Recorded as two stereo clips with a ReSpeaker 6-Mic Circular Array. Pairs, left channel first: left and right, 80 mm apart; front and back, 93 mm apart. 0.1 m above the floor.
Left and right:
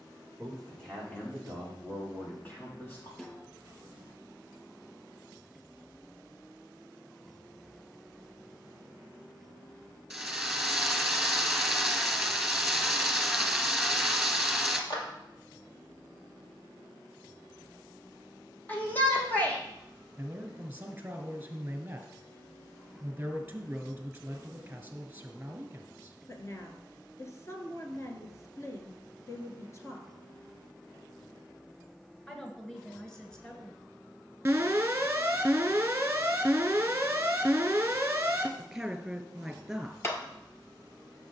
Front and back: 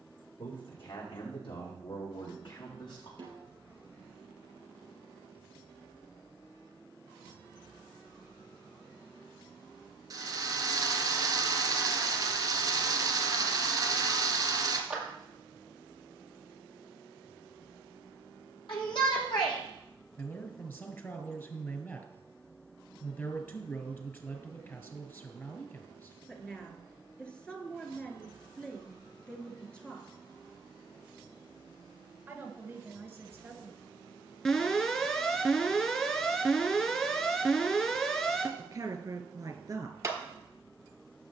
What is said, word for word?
Both the cat and the dog were awarded countless honors. They learned from some travelers whom they met that there were two roads which led to the castle of Sir Maleagans. But now, if some more men would flee, they would be taught. I don't believe it, I said several. A character like that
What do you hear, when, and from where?
0.4 s a man speaking: straight ahead, 4.5 m; by 3.1 s 30° left, 5.5 m
3.2 s a snare drum: 165° left, 2.5 m
10.1 s a drill: straight behind, 1.5 m
14.9 s a clap: 100° left, 2.5 m
18.7 s a shout: 20° left, 3.5 m
20.2 s a man speaking: 50° right, 1.3 m
26.3 s a woman speaking: 70° left, 1.8 m
32.3 s a woman speaking: 160° left, 1.6 m
34.5 s an alarm: 75° right, 1.3 m
38.6 s a woman speaking: 170° right, 1.4 m
40.0 s a clap: 135° left, 1.3 m